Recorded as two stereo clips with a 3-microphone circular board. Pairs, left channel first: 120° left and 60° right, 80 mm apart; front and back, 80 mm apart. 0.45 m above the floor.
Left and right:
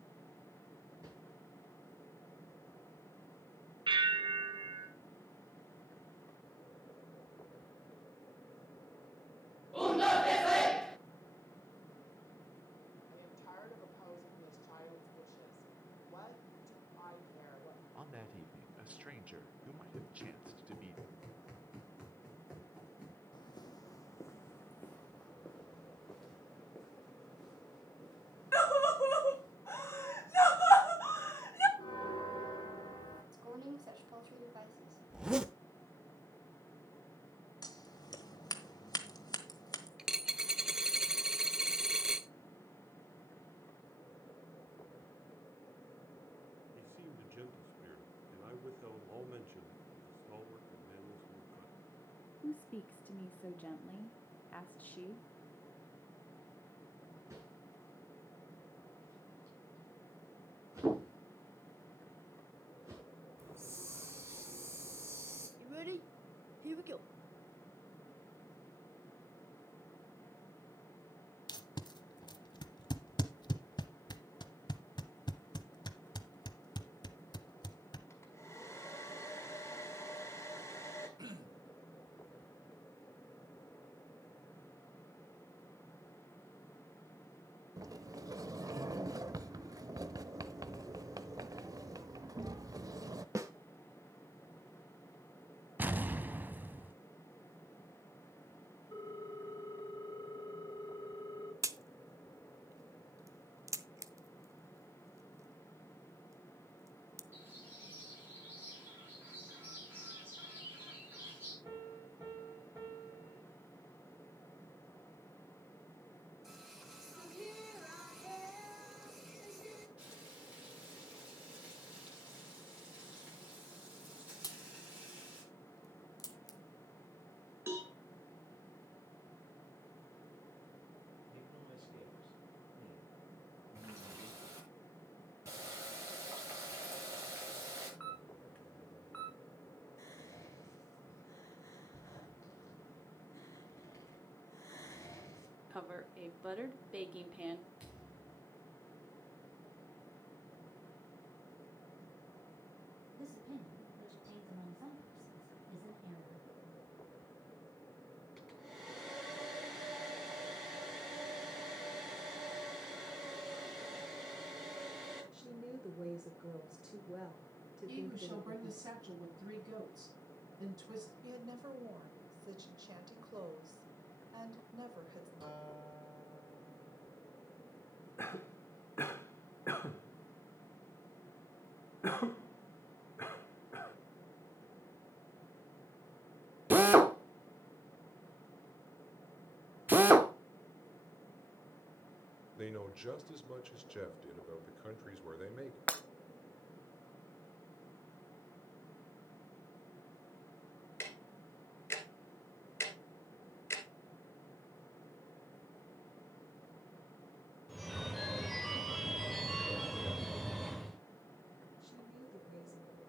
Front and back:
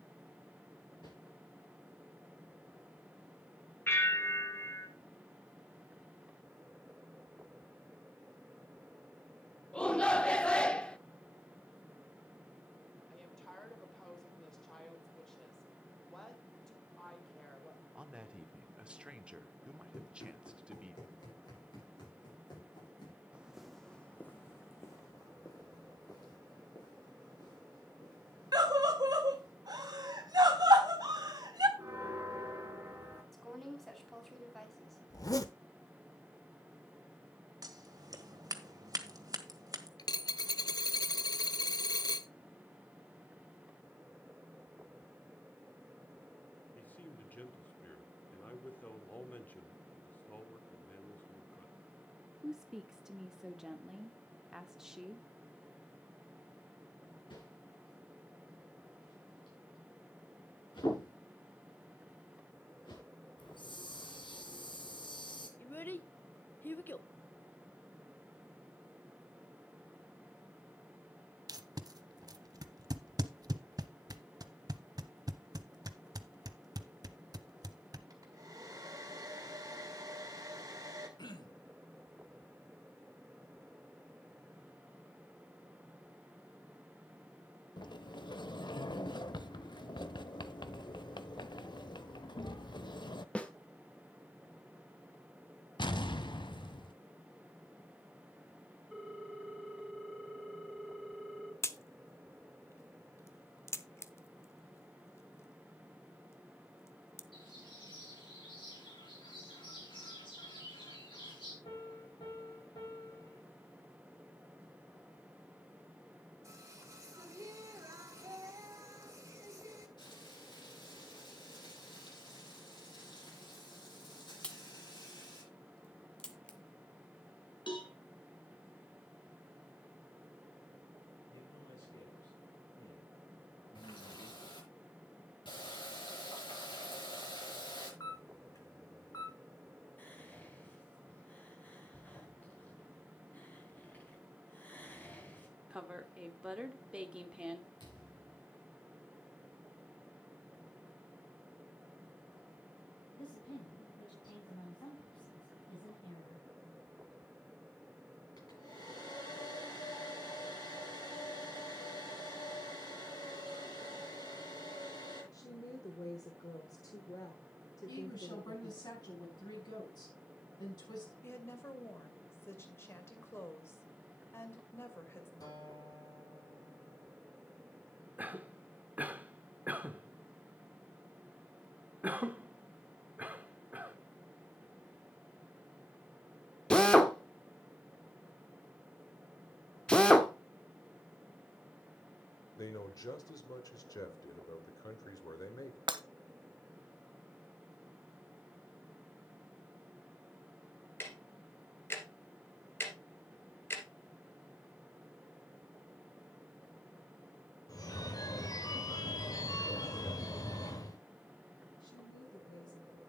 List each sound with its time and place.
1.0 s a whoosh: 15° right, 7.5 m
3.9 s a bell: 60° right, 1.3 m
9.7 s a shout: 45° left, 0.7 m
13.1 s a woman speaking: 80° left, 1.7 m
17.9 s a man speaking: 115° right, 0.8 m
19.9 s running footsteps: 30° left, 5 m; by 23.2 s 15° left, 7 m
23.3 s footsteps: 105° left, 1.2 m; by 29.5 s 25° left, 6 m
28.5 s a scream: 170° left, 1.8 m
31.8 s a bell: 125° left, 2.5 m
33.3 s a woman speaking: 85° right, 3 m
35.1 s a zipper: 15° left, 0.9 m
37.6 s scissors: 145° left, 1.3 m
40.0 s a dropped coin: 20° left, 0.5 m
46.8 s a man speaking: 45° right, 1.2 m
52.4 s a woman speaking: 110° left, 0.7 m
57.3 s a whoosh: 10° right, 5 m
63.4 s a hiss: 5° right, 2 m
65.6 s a child speaking: 40° right, 0.6 m
71.5 s tape being pulled: 145° left, 0.8 m
78.1 s a hair dryer: 160° left, 1.9 m
81.2 s throat clearing: 25° right, 1.0 m
87.8 s a sliding door: 20° right, 0.7 m
93.3 s a snare drum: 65° right, 1.1 m
95.8 s an explosion: 5° left, 0.8 m
98.9 s a ringtone: 95° left, 1.9 m
101.6 s a crack: 35° right, 0.7 m
107.3 s a bird: 5° left, 7 m
111.7 s a piano: 10° right, 6.5 m
116.4 s singing: 145° right, 1.8 m
120.0 s frying: 15° left, 7 m
124.4 s a crack: 75° left, 1.6 m
127.7 s a cowbell: straight ahead, 3 m
131.3 s a man speaking: 30° right, 4 m
133.8 s a running tap: 10° right, 6 m
138.0 s a camera shutter: 45° left, 4.5 m
140.0 s whispering: 70° left, 3 m
145.7 s a woman speaking: 115° right, 1.3 m
147.8 s a thud: 20° left, 5 m
153.2 s a woman speaking: 15° right, 2.5 m
158.4 s a hair dryer: 30° left, 7 m
165.3 s a woman speaking: 15° left, 1.3 m
167.9 s a woman speaking: 25° right, 5 m
171.2 s a woman speaking: 50° right, 2.0 m
175.4 s a guitar: 40° right, 4.5 m
178.2 s a cough: 135° left, 0.8 m
186.7 s a drill: 60° right, 1.3 m
192.6 s a man speaking: 20° left, 1.4 m
195.9 s breaking glass: 170° right, 0.7 m
201.0 s ticking: 60° left, 1.8 m
207.7 s a phone ringing: 30° left, 1.0 m
211.8 s a woman speaking: 25° left, 7.5 m